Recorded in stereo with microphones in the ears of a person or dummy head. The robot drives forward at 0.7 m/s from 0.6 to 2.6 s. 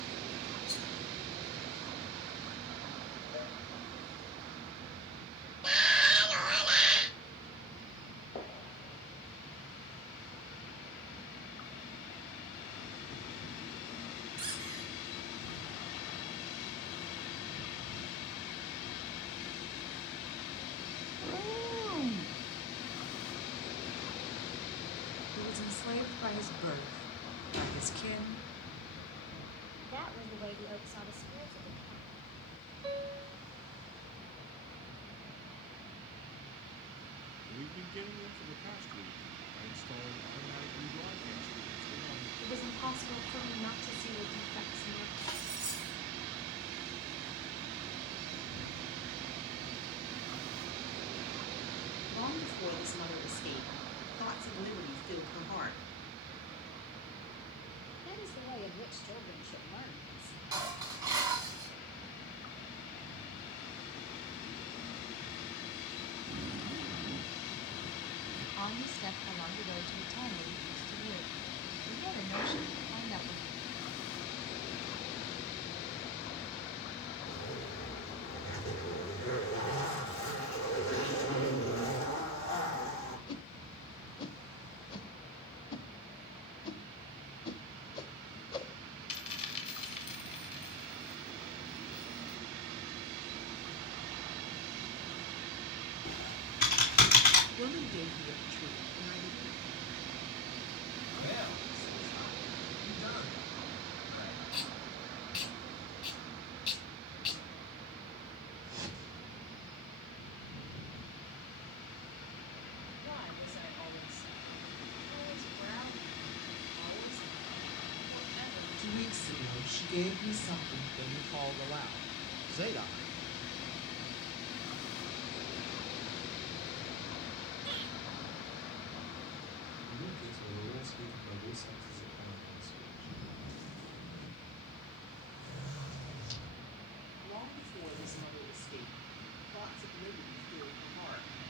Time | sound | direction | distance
0.7 | a rattle | 70° left (ahead or behind) | 6 m
3.3 | a cowbell | 55° left (ahead or behind) | 5 m
5.6 | a shout | centre (ahead or behind) | 1.0 m
8.3 | a gunshot | 40° left (ahead or behind) | 2.0 m
14.4 | a squeak | 30° right (ahead or behind) | 2 m
21.2 | a cat meowing | centre (ahead or behind) | 0.7 m
25.4 | a woman speaking | 75° left (ahead or behind) | 1.4 m
27.5 | a door slam | 65° left (ahead or behind) | 2.0 m
29.9 | a woman speaking | 10° right (ahead or behind) | 1.4 m
32.8 | a piano | 25° right (ahead or behind) | 1.7 m
37.5 | a man speaking | 30° right (ahead or behind) | 0.7 m
42.4 | a woman speaking | 15° left (ahead or behind) | 2.5 m
45.2 | keys jangling | 25° left (ahead or behind) | 2.5 m
52.1 | a woman speaking | 55° left (ahead or behind) | 2 m
58.0 | a woman speaking | 35° left (ahead or behind) | 1.0 m
60.5 | dishes clattering | 20° right (ahead or behind) | 1.8 m
66.3 | a zipper | 25° right (ahead or behind) | 0.7 m
68.6 | a woman speaking | 25° left (ahead or behind) | 1.6 m
72.3 | a clunk | 25° left (ahead or behind) | 2.0 m
77.2 | a zipper | 80° left | 6.5 m
83.3 | a whoosh | 30° left (ahead or behind) | 0.6 m
89.1 | a dropped coin | 35° left (ahead or behind) | 2.5 m
96.0 | typing on a keyboard | 55° left (ahead or behind) | 3 m
97.5 | a woman speaking | 40° right (ahead or behind) | 0.9 m
101.1 | a man speaking | 60° left (ahead or behind) | 5.5 m
104.5 | tape being pulled | 30° left (ahead or behind) | 2.5 m
108.6 | a whoosh | 15° right (ahead or behind) | 1.5 m
113.0 | a woman speaking | 70° left (ahead or behind) | 5.5 m
118.8 | a woman speaking | 65° left (ahead or behind) | 3 m
121.0 | a man speaking | 25° right (ahead or behind) | 0.7 m
127.6 | laughter | 35° right (ahead or behind) | 1.1 m
129.9 | a man speaking | 70° left (ahead or behind) | 3.5 m
133.3 | a zipper | 65° left (ahead or behind) | 5 m
137.2 | a woman speaking | 75° left (ahead or behind) | 4.5 m